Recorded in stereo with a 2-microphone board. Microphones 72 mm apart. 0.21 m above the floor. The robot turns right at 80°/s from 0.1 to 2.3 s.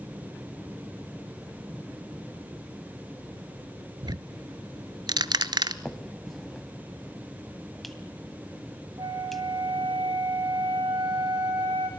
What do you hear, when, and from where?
4.0 s ticking: 80° right, 0.7 m
5.8 s a finger snap: 5° left (ahead or behind), 1.5 m
9.0 s a flute: 75° right (ahead or behind), 3.5 m